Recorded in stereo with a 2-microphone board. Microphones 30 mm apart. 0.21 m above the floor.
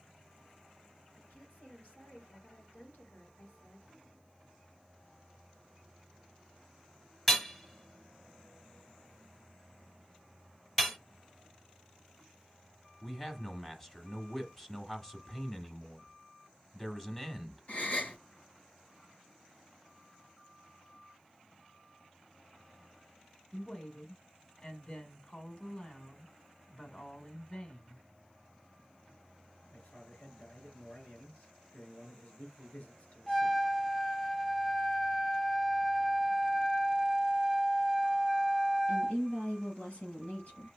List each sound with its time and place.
1.2 s a woman speaking: 70° left (ahead or behind), 4 m
7.3 s hammering: 5° left (ahead or behind), 1.0 m
13.0 s a man speaking: 15° left (ahead or behind), 1.2 m
17.7 s a gasp: 55° left (ahead or behind), 4 m
23.5 s a woman speaking: 35° left (ahead or behind), 1.4 m
29.7 s a man speaking: 55° left (ahead or behind), 3.5 m
33.3 s a trumpet: 15° left (ahead or behind), 1.2 m
38.9 s a woman speaking: 55° left (ahead or behind), 4 m